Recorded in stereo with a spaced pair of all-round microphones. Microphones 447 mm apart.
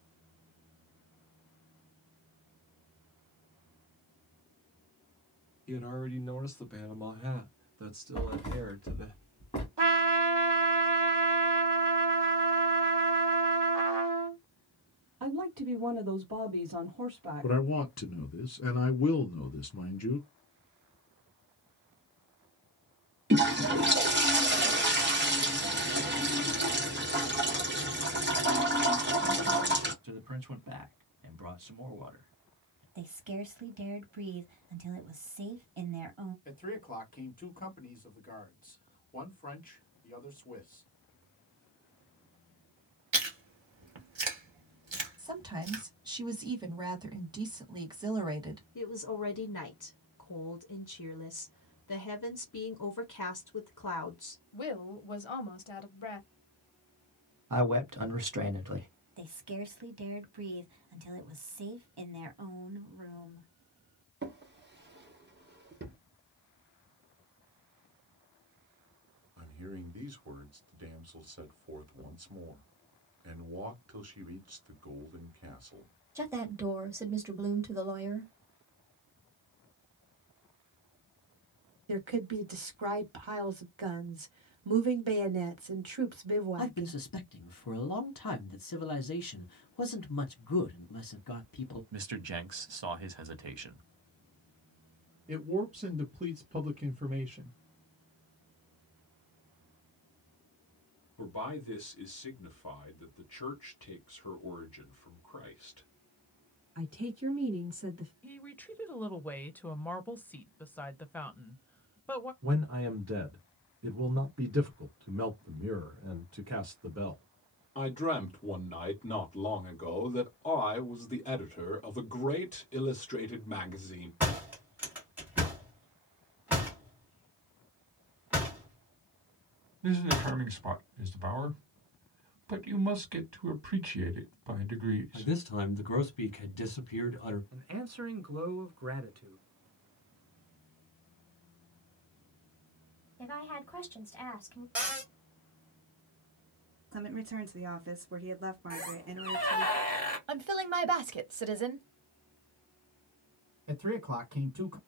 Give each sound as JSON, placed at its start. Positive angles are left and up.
{"t": 5.7, "sound": "a man speaking", "side_deg": 20, "distance_m": 1.3}
{"t": 8.2, "sound": "a thud", "side_deg": 15, "distance_m": 1.1}
{"t": 9.8, "sound": "a trumpet", "side_deg": -65, "distance_m": 0.7}
{"t": 15.2, "sound": "a woman speaking", "side_deg": -55, "distance_m": 0.8}
{"t": 17.4, "sound": "a man speaking", "side_deg": 35, "distance_m": 0.5}
{"t": 23.3, "sound": "a toilet flushing", "side_deg": -25, "distance_m": 0.8}
{"t": 30.0, "sound": "a man speaking", "side_deg": -45, "distance_m": 0.8}
{"t": 33.0, "sound": "a woman speaking", "side_deg": -75, "distance_m": 1.3}
{"t": 36.5, "sound": "a man speaking", "side_deg": 20, "distance_m": 1.2}
{"t": 43.1, "sound": "chewing", "side_deg": -75, "distance_m": 0.8}
{"t": 45.2, "sound": "a woman speaking", "side_deg": -10, "distance_m": 1.2}
{"t": 48.8, "sound": "a woman speaking", "side_deg": 45, "distance_m": 0.7}
{"t": 54.5, "sound": "a woman speaking", "side_deg": 85, "distance_m": 0.7}
{"t": 57.5, "sound": "a man speaking", "side_deg": -45, "distance_m": 0.8}
{"t": 59.2, "sound": "a woman speaking", "side_deg": -60, "distance_m": 0.8}
{"t": 64.2, "sound": "a drawer", "side_deg": -25, "distance_m": 0.7}
{"t": 69.4, "sound": "a man speaking", "side_deg": -35, "distance_m": 1.0}
{"t": 76.2, "sound": "a woman speaking", "side_deg": -5, "distance_m": 1.2}
{"t": 81.9, "sound": "a woman speaking", "side_deg": -85, "distance_m": 0.9}
{"t": 86.6, "sound": "a man speaking", "side_deg": 50, "distance_m": 0.6}
{"t": 91.9, "sound": "a man speaking", "side_deg": -70, "distance_m": 0.6}
{"t": 95.3, "sound": "a man speaking", "side_deg": -15, "distance_m": 0.7}
{"t": 101.2, "sound": "a man speaking", "side_deg": 50, "distance_m": 1.0}
{"t": 106.8, "sound": "a woman speaking", "side_deg": -30, "distance_m": 1.1}
{"t": 108.2, "sound": "a woman speaking", "side_deg": 5, "distance_m": 0.5}
{"t": 112.4, "sound": "a man speaking", "side_deg": -35, "distance_m": 0.8}
{"t": 117.8, "sound": "a man speaking", "side_deg": 15, "distance_m": 1.0}
{"t": 124.2, "sound": "a door slam", "side_deg": -5, "distance_m": 1.3}
{"t": 129.8, "sound": "a man speaking", "side_deg": -65, "distance_m": 1.5}
{"t": 135.1, "sound": "a man speaking", "side_deg": 85, "distance_m": 0.9}
{"t": 137.5, "sound": "a man speaking", "side_deg": -35, "distance_m": 0.6}
{"t": 143.2, "sound": "a woman speaking", "side_deg": 5, "distance_m": 1.5}
{"t": 144.8, "sound": "a cupboard door", "side_deg": -5, "distance_m": 1.3}
{"t": 146.9, "sound": "a woman speaking", "side_deg": -30, "distance_m": 0.7}
{"t": 148.7, "sound": "a squeak", "side_deg": 20, "distance_m": 1.3}
{"t": 150.3, "sound": "a woman speaking", "side_deg": -80, "distance_m": 0.6}
{"t": 153.7, "sound": "a man speaking", "side_deg": -40, "distance_m": 1.0}